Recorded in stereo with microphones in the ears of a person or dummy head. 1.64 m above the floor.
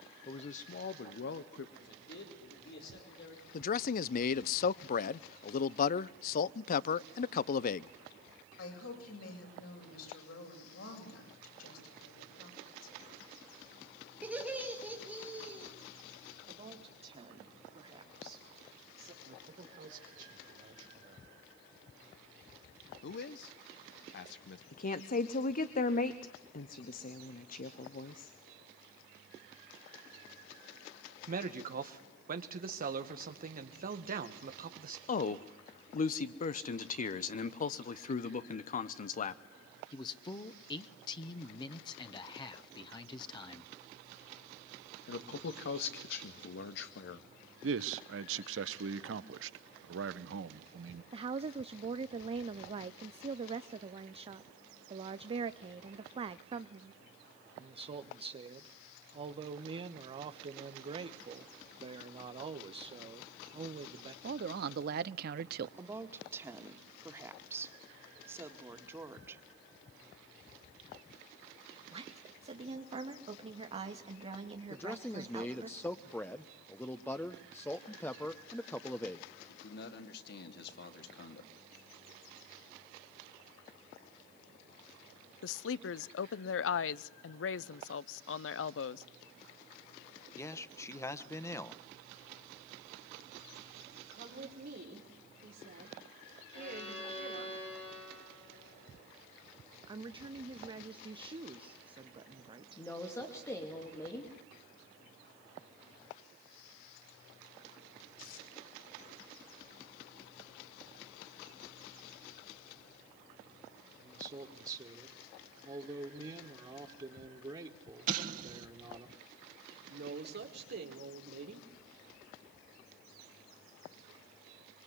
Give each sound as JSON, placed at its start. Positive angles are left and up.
{"t": 0.2, "sound": "a man speaking", "side_deg": 30, "distance_m": 0.7}
{"t": 1.8, "sound": "a man speaking", "side_deg": 65, "distance_m": 5.5}
{"t": 3.5, "sound": "a man speaking", "side_deg": 50, "distance_m": 0.6}
{"t": 8.6, "sound": "a woman speaking", "side_deg": 85, "distance_m": 8.5}
{"t": 14.2, "sound": "laughter", "side_deg": -5, "distance_m": 5.0}
{"t": 16.5, "sound": "a woman speaking", "side_deg": -30, "distance_m": 4.5}
{"t": 19.2, "sound": "a man speaking", "side_deg": -40, "distance_m": 4.5}
{"t": 23.0, "sound": "a man speaking", "side_deg": 60, "distance_m": 0.8}
{"t": 24.7, "sound": "a woman speaking", "side_deg": 45, "distance_m": 1.0}
{"t": 31.2, "sound": "a man speaking", "side_deg": -45, "distance_m": 1.9}
{"t": 35.1, "sound": "a man speaking", "side_deg": 45, "distance_m": 1.0}
{"t": 39.9, "sound": "a man speaking", "side_deg": 25, "distance_m": 1.1}
{"t": 45.1, "sound": "a man speaking", "side_deg": 65, "distance_m": 1.8}
{"t": 47.6, "sound": "a man speaking", "side_deg": -70, "distance_m": 1.0}
{"t": 51.1, "sound": "a woman speaking", "side_deg": -30, "distance_m": 0.6}
{"t": 57.6, "sound": "a man speaking", "side_deg": -30, "distance_m": 1.1}
{"t": 64.2, "sound": "a man speaking", "side_deg": -60, "distance_m": 0.8}
{"t": 65.8, "sound": "a woman speaking", "side_deg": -15, "distance_m": 1.8}
{"t": 71.9, "sound": "a woman speaking", "side_deg": -35, "distance_m": 2.5}
{"t": 74.7, "sound": "a man speaking", "side_deg": 10, "distance_m": 0.9}
{"t": 79.5, "sound": "a man speaking", "side_deg": 65, "distance_m": 2.5}
{"t": 85.4, "sound": "a woman speaking", "side_deg": 75, "distance_m": 0.7}
{"t": 90.4, "sound": "a man speaking", "side_deg": 15, "distance_m": 1.3}
{"t": 94.2, "sound": "a woman speaking", "side_deg": -50, "distance_m": 5.0}
{"t": 96.5, "sound": "a violin", "side_deg": 30, "distance_m": 6.0}
{"t": 99.9, "sound": "a woman speaking", "side_deg": -20, "distance_m": 0.8}
{"t": 102.8, "sound": "a woman speaking", "side_deg": 15, "distance_m": 2.5}
{"t": 108.2, "sound": "tape being pulled", "side_deg": 85, "distance_m": 7.5}
{"t": 114.0, "sound": "a man speaking", "side_deg": -25, "distance_m": 1.9}
{"t": 118.1, "sound": "an explosion", "side_deg": -50, "distance_m": 1.6}
{"t": 119.9, "sound": "a woman speaking", "side_deg": -60, "distance_m": 4.0}